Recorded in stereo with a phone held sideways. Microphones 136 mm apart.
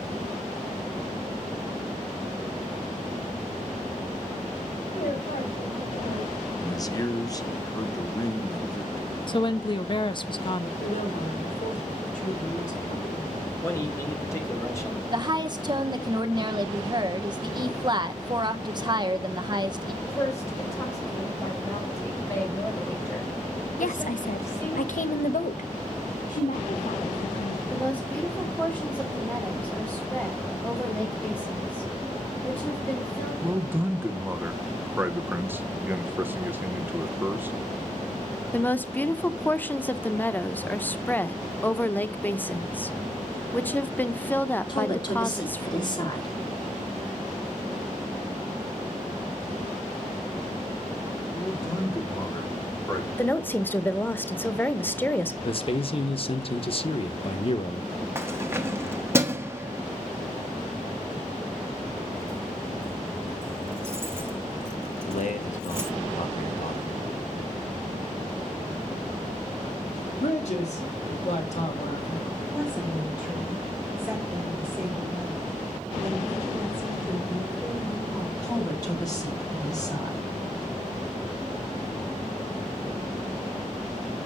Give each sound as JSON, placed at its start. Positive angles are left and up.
{"t": 4.9, "sound": "a woman speaking", "side_deg": 85, "distance_m": 4.0}
{"t": 6.6, "sound": "a man speaking", "side_deg": 30, "distance_m": 0.9}
{"t": 9.3, "sound": "a woman speaking", "side_deg": 35, "distance_m": 0.7}
{"t": 10.8, "sound": "a woman speaking", "side_deg": 70, "distance_m": 3.5}
{"t": 13.6, "sound": "a man speaking", "side_deg": 20, "distance_m": 3.0}
{"t": 15.1, "sound": "a woman speaking", "side_deg": -30, "distance_m": 1.1}
{"t": 20.0, "sound": "a woman speaking", "side_deg": 20, "distance_m": 4.5}
{"t": 23.8, "sound": "a woman speaking", "side_deg": 75, "distance_m": 0.9}
{"t": 26.3, "sound": "a woman speaking", "side_deg": 70, "distance_m": 1.5}
{"t": 27.7, "sound": "a woman speaking", "side_deg": 15, "distance_m": 3.5}
{"t": 33.4, "sound": "a man speaking", "side_deg": -15, "distance_m": 1.1}
{"t": 38.5, "sound": "a woman speaking", "side_deg": 15, "distance_m": 0.6}
{"t": 44.7, "sound": "a woman speaking", "side_deg": 35, "distance_m": 3.0}
{"t": 51.3, "sound": "a man speaking", "side_deg": 30, "distance_m": 3.5}
{"t": 53.2, "sound": "a woman speaking", "side_deg": 15, "distance_m": 0.7}
{"t": 55.4, "sound": "a man speaking", "side_deg": 45, "distance_m": 0.8}
{"t": 58.1, "sound": "keys jangling", "side_deg": -20, "distance_m": 1.2}
{"t": 65.0, "sound": "a man speaking", "side_deg": 65, "distance_m": 1.3}
{"t": 70.2, "sound": "a man speaking", "side_deg": 55, "distance_m": 2.0}
{"t": 72.5, "sound": "a woman speaking", "side_deg": -15, "distance_m": 4.0}
{"t": 78.4, "sound": "a woman speaking", "side_deg": 30, "distance_m": 5.0}